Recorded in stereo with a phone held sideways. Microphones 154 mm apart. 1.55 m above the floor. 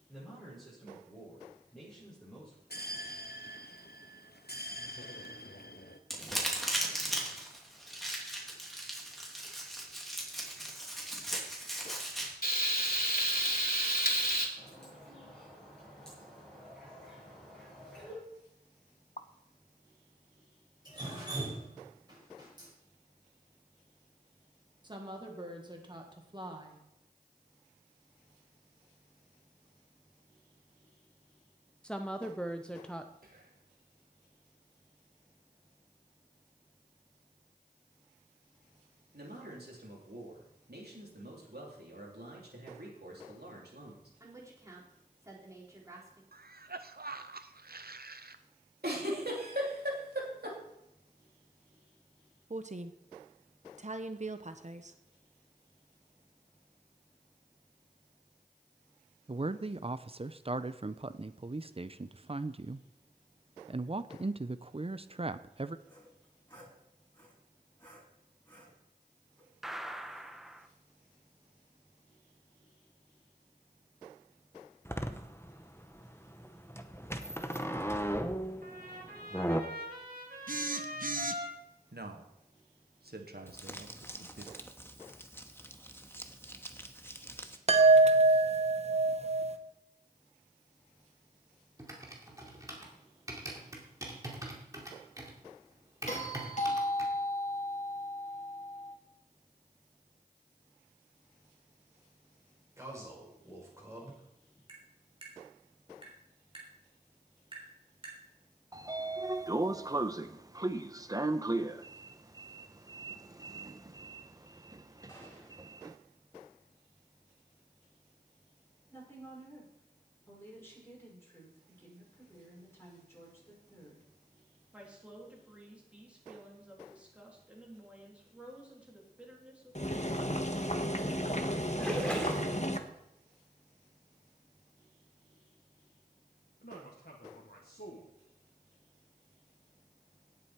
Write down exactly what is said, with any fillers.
In the modern system of war, nations the most... Some other birds are taught to fly. Some other birds are taught. In the modern system of war, nations the most wealthy are obliged to have recourse to large loans. On which account, said the major, grasping. fourteen. Italian veal patés. A worthy officer started from Putney Police Station to find you and walked into the queerest trap ever. No, said Travis. Guzzle, Wolf Club. Doors closing. Please stand clear. Nothing on her, only that she did in truth begin her career in the time of George the Third. By slow degrees, these feelings of disgust and annoyance rose into the bitterness of... And I must have them on my sword.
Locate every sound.
0.1 s a man speaking: centre (ahead or behind), 6 m; by 2.6 s 10° left (ahead or behind), 5 m
2.7 s a bell: 85° left, 0.8 m
6.1 s crumpling: centre (ahead or behind), 3 m
12.4 s frying: 65° left (ahead or behind), 2.5 m
14.6 s a bird: 5° left (ahead or behind), 7 m
19.2 s a pop: 50° left (ahead or behind), 0.5 m
20.9 s dripping: 25° right (ahead or behind), 6.5 m
24.8 s a woman speaking: 30° right (ahead or behind), 1.8 m
31.8 s a woman speaking: 5° left (ahead or behind), 0.6 m
33.2 s whispering: 65° right (ahead or behind), 1.1 m
39.1 s a man speaking: 90° right, 3.5 m
44.2 s a woman speaking: 20° right (ahead or behind), 3.5 m
46.3 s a cough: 75° right (ahead or behind), 0.5 m
48.8 s a giggle: 80° right, 2.5 m
52.5 s a woman speaking: 50° right (ahead or behind), 0.7 m
59.3 s a man speaking: 35° right (ahead or behind), 0.5 m
65.9 s sawing: 15° left (ahead or behind), 7.5 m
69.6 s a gunshot: centre (ahead or behind), 0.8 m
74.8 s a door slam: 15° left (ahead or behind), 0.8 m
78.6 s a trumpet: 70° right (ahead or behind), 4 m
80.5 s a phone buzzing: 60° right (ahead or behind), 0.9 m
81.9 s a man speaking: 80° right, 1.3 m
83.5 s crumpling: 15° left (ahead or behind), 0.9 m
87.7 s a chime: 40° right (ahead or behind), 0.8 m
91.8 s typing on a keyboard: 20° right (ahead or behind), 2.5 m
96.1 s a doorbell: 50° left (ahead or behind), 2 m
102.8 s a man speaking: 20° right (ahead or behind), 5 m
104.7 s tapping: 35° right (ahead or behind), 3.5 m
108.7 s a sliding door: 25° right (ahead or behind), 0.6 m
115.1 s a gunshot: 15° left (ahead or behind), 8.5 m
118.9 s a woman speaking: 15° left (ahead or behind), 6 m
124.7 s a woman speaking: 5° right (ahead or behind), 3.5 m
129.8 s boiling: 45° left (ahead or behind), 0.9 m
131.8 s a splash: 5° left (ahead or behind), 3 m
136.6 s a man speaking: 80° left, 1.7 m